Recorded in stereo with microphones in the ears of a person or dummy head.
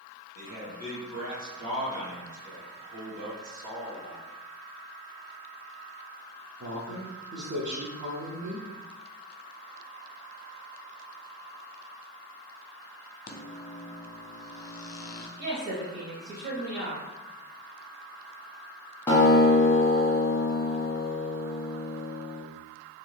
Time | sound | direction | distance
0.3 | a man speaking | 45° right (ahead or behind) | 1.2 m
6.6 | a man speaking | 55° right (ahead or behind) | 0.5 m
13.3 | a microwave | 50° left (ahead or behind) | 0.6 m
15.4 | a woman speaking | 50° right (ahead or behind) | 1.0 m
19.1 | a guitar | 15° left (ahead or behind) | 0.9 m